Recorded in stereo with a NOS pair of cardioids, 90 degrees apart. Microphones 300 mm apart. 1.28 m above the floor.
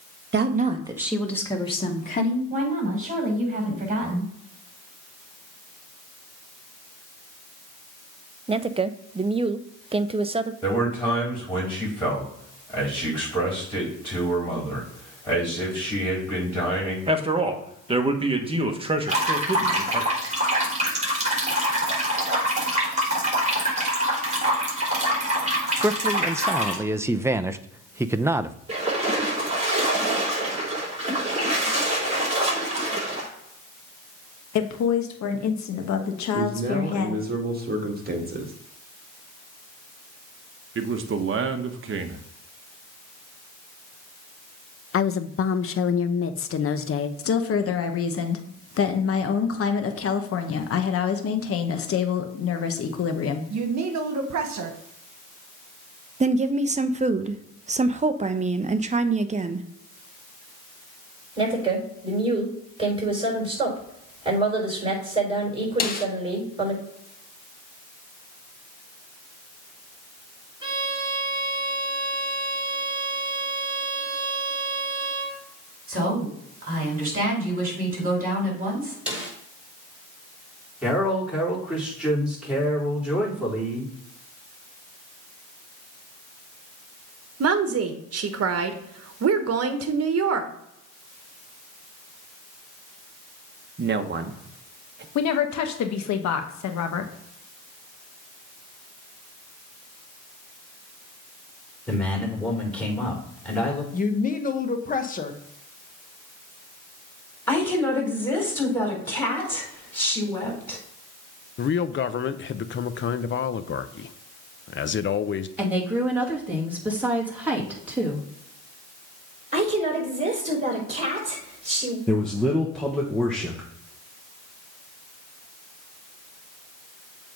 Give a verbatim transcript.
Doubt not that she will discover some cunning... Why, Mamma, surely you haven't forgotten. Netteke, the mule, came to a sudden... There were times when she felt, as she expressed it to her mother, as if she had been dining... After all, there would be a deal of treasure still hidden in the park. Swiftly and silently as he vanished, he could not have... It poised for an instant above the child's fair head. In miserable circumstances. It was the land of Canaan. I was a bombshell in your midst in those days. Still further, I reasoned that in my own climate of California, I had always maintained a stable nervous equilibrium. You needle to press her. Then give me some food, some hope, I mean, and try me again. Netteke, the mule, came to a sudden stop. And Mother de Smet sat down equally suddenly on a... So, I understand you wish me to go down at once? Carol, carol, Christians, carol joyfully. Mumsy, she cried, we're going to New York. No one. We never touched the beastly box, said Robert. The man and woman came up, and I looked... You needle to press her. I cannot exist without a cat, she wept. The real government had become a kind of oligarchy, as it always... And they grew in other things besides height, too. I cannot exist without a cat, she... There was little public worship.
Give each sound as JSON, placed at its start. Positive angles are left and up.
{"t": 0.3, "sound": "a woman speaking", "azimuth_deg": -35, "distance_m": 1.4}
{"t": 2.5, "sound": "a woman speaking", "azimuth_deg": -25, "distance_m": 5.0}
{"t": 8.5, "sound": "a woman speaking", "azimuth_deg": -20, "distance_m": 0.7}
{"t": 10.6, "sound": "a man speaking", "azimuth_deg": 5, "distance_m": 4.0}
{"t": 17.1, "sound": "a man speaking", "azimuth_deg": -20, "distance_m": 1.5}
{"t": 19.1, "sound": "dripping", "azimuth_deg": -25, "distance_m": 3.5}
{"t": 25.8, "sound": "a man speaking", "azimuth_deg": -10, "distance_m": 0.5}
{"t": 28.7, "sound": "a splash", "azimuth_deg": -20, "distance_m": 4.0}
{"t": 34.5, "sound": "a woman speaking", "azimuth_deg": 65, "distance_m": 1.3}
{"t": 36.3, "sound": "a man speaking", "azimuth_deg": -30, "distance_m": 2.0}
{"t": 40.8, "sound": "a man speaking", "azimuth_deg": -40, "distance_m": 1.1}
{"t": 44.9, "sound": "a woman speaking", "azimuth_deg": 45, "distance_m": 0.9}
{"t": 47.2, "sound": "a woman speaking", "azimuth_deg": 50, "distance_m": 1.2}
{"t": 53.5, "sound": "a woman speaking", "azimuth_deg": -65, "distance_m": 1.5}
{"t": 56.2, "sound": "a woman speaking", "azimuth_deg": -25, "distance_m": 0.8}
{"t": 61.4, "sound": "a woman speaking", "azimuth_deg": -15, "distance_m": 4.5}
{"t": 65.8, "sound": "a snare drum", "azimuth_deg": 30, "distance_m": 1.2}
{"t": 70.6, "sound": "a violin", "azimuth_deg": -15, "distance_m": 3.0}
{"t": 75.9, "sound": "a woman speaking", "azimuth_deg": -30, "distance_m": 4.5}
{"t": 79.1, "sound": "a snare drum", "azimuth_deg": -5, "distance_m": 5.0}
{"t": 80.8, "sound": "a man speaking", "azimuth_deg": -5, "distance_m": 4.5}
{"t": 87.4, "sound": "a woman speaking", "azimuth_deg": -55, "distance_m": 1.4}
{"t": 93.8, "sound": "a man speaking", "azimuth_deg": -35, "distance_m": 1.1}
{"t": 95.2, "sound": "a woman speaking", "azimuth_deg": 65, "distance_m": 1.0}
{"t": 101.9, "sound": "a man speaking", "azimuth_deg": 5, "distance_m": 3.5}
{"t": 103.9, "sound": "a woman speaking", "azimuth_deg": 25, "distance_m": 1.2}
{"t": 107.5, "sound": "a woman speaking", "azimuth_deg": 5, "distance_m": 4.0}
{"t": 111.6, "sound": "a man speaking", "azimuth_deg": 40, "distance_m": 0.8}
{"t": 115.6, "sound": "a woman speaking", "azimuth_deg": -5, "distance_m": 2.5}
{"t": 119.5, "sound": "a woman speaking", "azimuth_deg": -20, "distance_m": 4.0}
{"t": 122.1, "sound": "a man speaking", "azimuth_deg": 0, "distance_m": 1.3}